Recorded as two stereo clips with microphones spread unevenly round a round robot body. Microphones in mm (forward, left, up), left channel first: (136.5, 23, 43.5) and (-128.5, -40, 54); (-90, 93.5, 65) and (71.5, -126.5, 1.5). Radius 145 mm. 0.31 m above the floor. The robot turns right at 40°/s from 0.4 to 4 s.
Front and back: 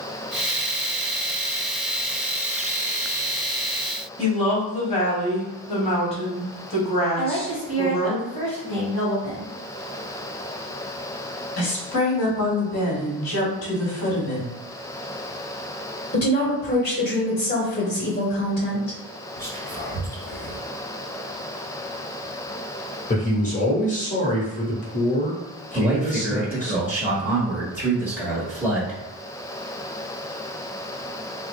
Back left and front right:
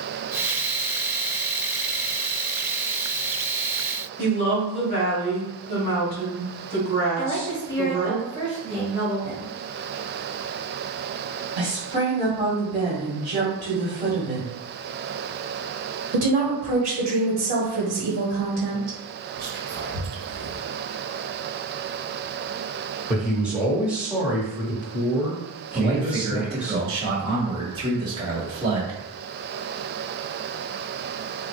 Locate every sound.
4.2 s a woman speaking: 80° left, 1.6 m
7.2 s a woman speaking: 80° left, 1.7 m
11.6 s a woman speaking: 25° left, 1.8 m
16.1 s a woman speaking: 30° right, 1.1 m
19.4 s whispering: 65° right, 1.3 m
23.1 s a man speaking: straight ahead, 1.2 m
25.7 s a man speaking: 85° right, 0.9 m